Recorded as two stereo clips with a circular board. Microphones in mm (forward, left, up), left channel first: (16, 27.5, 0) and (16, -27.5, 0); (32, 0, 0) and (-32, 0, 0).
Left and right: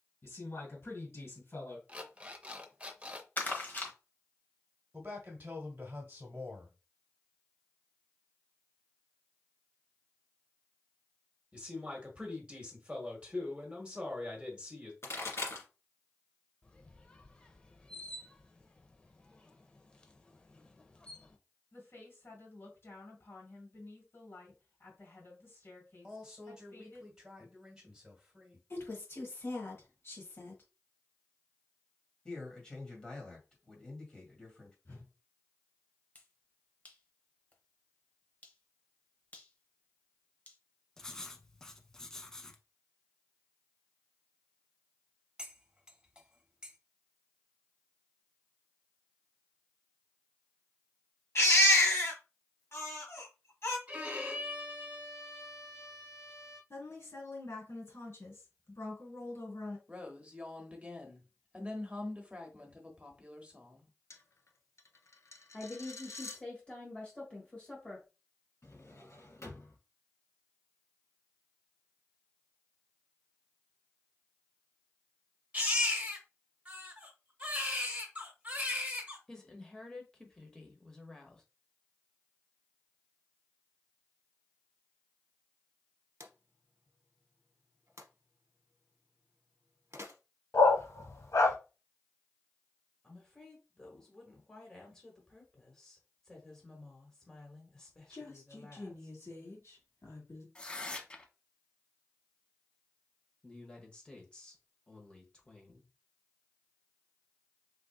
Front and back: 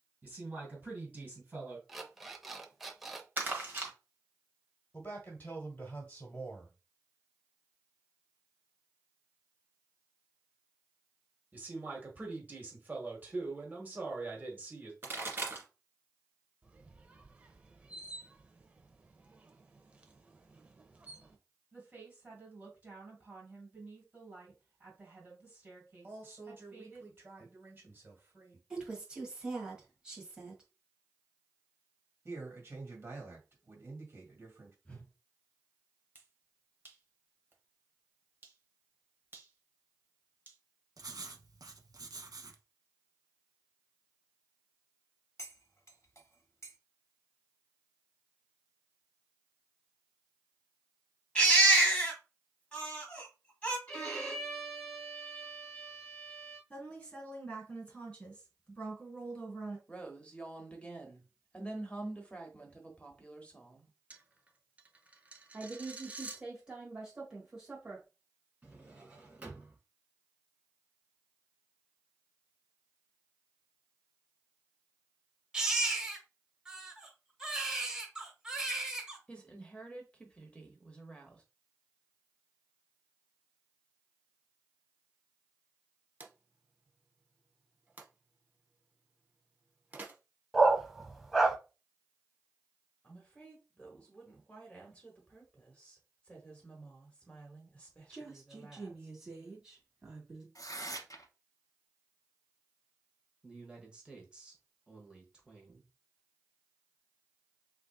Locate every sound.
0.2 s a man speaking: 120° left, 2.5 m
1.9 s an alarm clock: 100° right, 0.6 m
3.4 s crumpling: 130° left, 1.2 m
4.9 s a man speaking: 45° right, 1.3 m
11.5 s a man speaking: 145° right, 1.3 m
15.0 s a pop: 125° left, 2 m
16.6 s a squeak: 135° left, 0.6 m
21.7 s a woman speaking: 120° left, 2.5 m
26.0 s a man speaking: 160° right, 1.9 m
28.7 s a woman speaking: 105° left, 1.6 m
32.2 s a man speaking: 160° left, 1.8 m
34.9 s a whoosh: 65° left, 2.5 m
36.1 s a finger snap: 140° left, 0.9 m
41.0 s writing: 170° left, 0.6 m
45.4 s cutlery clinking: 20° right, 0.7 m
51.4 s a baby crying: 70° left, 1.4 m
53.9 s a violin: 55° right, 1.7 m
56.7 s a woman speaking: 70° left, 2.5 m
59.9 s a woman speaking: 45° right, 1.0 m
64.1 s a dropped coin: 110° left, 0.6 m
65.5 s a woman speaking: 120° left, 1.6 m
68.6 s a drawer: 110° left, 1.5 m
75.5 s a baby crying: 115° right, 1.1 m
79.3 s a woman speaking: 35° left, 1.0 m
86.2 s a drawer: 120° right, 0.8 m
90.5 s a dog barking: 90° left, 0.9 m
93.0 s a woman speaking: 35° left, 1.4 m
98.1 s a woman speaking: 100° left, 2 m
100.5 s tearing paper: 20° left, 0.6 m
103.4 s a man speaking: 125° left, 1.1 m